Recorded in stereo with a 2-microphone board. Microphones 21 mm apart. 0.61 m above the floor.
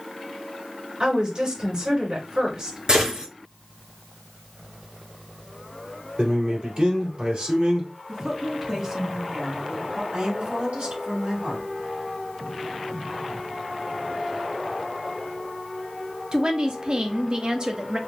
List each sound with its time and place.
1.0 s a woman speaking: 50° right (ahead or behind), 2.5 m
2.9 s a gunshot: 40° right (ahead or behind), 3 m
6.2 s a man speaking: 50° right (ahead or behind), 2.5 m
8.1 s a woman speaking: 30° right (ahead or behind), 1.2 m
10.1 s a woman speaking: 70° right (ahead or behind), 3.5 m
16.3 s a woman speaking: 40° right (ahead or behind), 0.7 m